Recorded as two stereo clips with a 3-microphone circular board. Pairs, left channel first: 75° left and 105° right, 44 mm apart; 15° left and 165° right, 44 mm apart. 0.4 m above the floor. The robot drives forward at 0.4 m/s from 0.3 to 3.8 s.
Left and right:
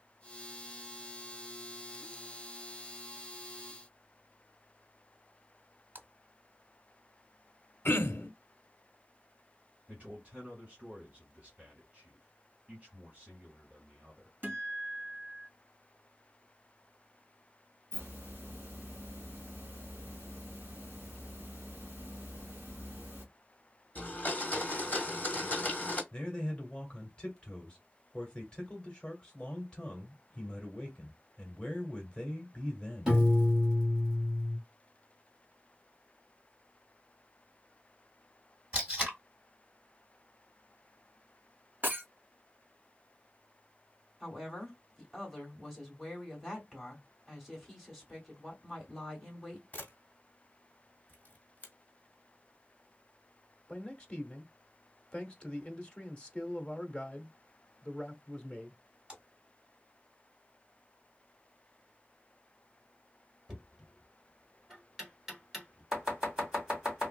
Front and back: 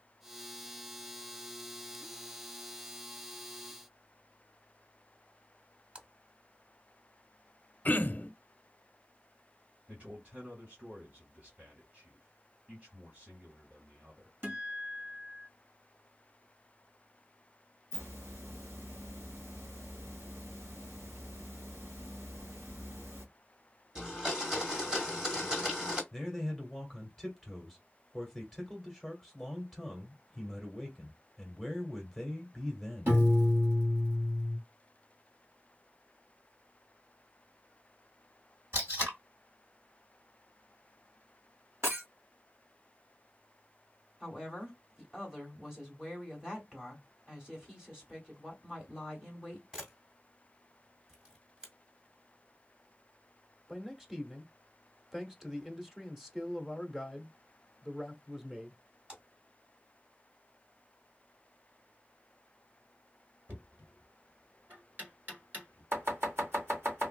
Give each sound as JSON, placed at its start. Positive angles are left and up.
{"t": 6.0, "sound": "a splash", "azimuth_deg": -115, "distance_m": 0.6}
{"t": 7.8, "sound": "throat clearing", "azimuth_deg": 60, "distance_m": 0.6}
{"t": 9.9, "sound": "a man speaking", "azimuth_deg": -150, "distance_m": 1.5}
{"t": 14.4, "sound": "a guitar", "azimuth_deg": -150, "distance_m": 2.0}
{"t": 17.9, "sound": "a hiss", "azimuth_deg": -160, "distance_m": 2.0}
{"t": 23.9, "sound": "a blender", "azimuth_deg": 125, "distance_m": 1.5}
{"t": 26.1, "sound": "a man speaking", "azimuth_deg": 110, "distance_m": 1.1}
{"t": 33.1, "sound": "a piano", "azimuth_deg": 175, "distance_m": 1.8}
{"t": 38.7, "sound": "tape being pulled", "azimuth_deg": -170, "distance_m": 3.0}
{"t": 41.8, "sound": "breaking glass", "azimuth_deg": -150, "distance_m": 1.4}
{"t": 44.2, "sound": "a woman speaking", "azimuth_deg": 180, "distance_m": 1.3}
{"t": 49.7, "sound": "a camera shutter", "azimuth_deg": 120, "distance_m": 1.6}
{"t": 53.7, "sound": "a man speaking", "azimuth_deg": 120, "distance_m": 0.8}
{"t": 59.1, "sound": "a splash", "azimuth_deg": -145, "distance_m": 1.3}
{"t": 63.5, "sound": "knocking", "azimuth_deg": 170, "distance_m": 1.5}
{"t": 65.9, "sound": "chopping", "azimuth_deg": 180, "distance_m": 2.0}